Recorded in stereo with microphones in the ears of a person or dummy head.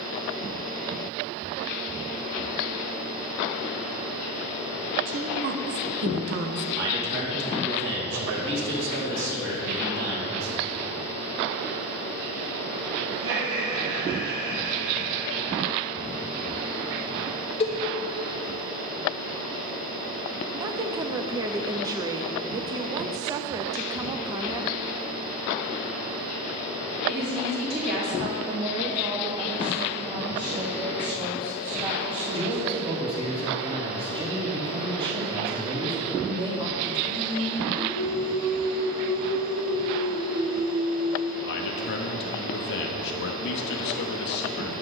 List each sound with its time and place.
5.0 s a woman speaking: 45° right (ahead or behind), 1.2 m; by 6.7 s 55° right (ahead or behind), 1.2 m
6.8 s a man speaking: 65° right (ahead or behind), 2.5 m
13.1 s laughter: 75° right (ahead or behind), 3 m
17.6 s a cowbell: 30° left (ahead or behind), 1.0 m
20.5 s a woman speaking: 20° right (ahead or behind), 0.6 m
27.1 s a woman speaking: 50° right (ahead or behind), 3 m
28.4 s a woman speaking: 25° right (ahead or behind), 1.1 m
32.3 s a man speaking: 30° right (ahead or behind), 1.4 m
37.1 s singing: 65° right (ahead or behind), 3.5 m
41.5 s a man speaking: 65° left (ahead or behind), 0.8 m